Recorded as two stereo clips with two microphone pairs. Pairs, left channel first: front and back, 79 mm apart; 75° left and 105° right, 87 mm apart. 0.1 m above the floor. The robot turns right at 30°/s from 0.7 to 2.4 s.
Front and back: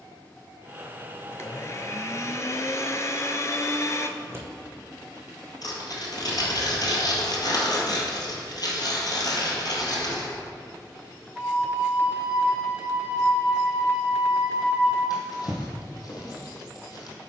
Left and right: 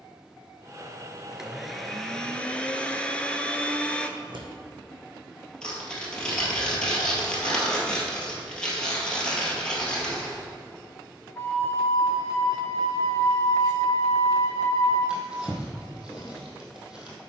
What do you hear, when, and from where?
1.3 s a blender: 25° right, 0.6 m; by 4.1 s 5° left, 0.6 m
4.2 s scissors: 125° right, 1.5 m
5.6 s tearing paper: 5° right, 1.9 m
11.3 s a flute: 115° left, 1.5 m
15.1 s a drawer: 25° right, 1.9 m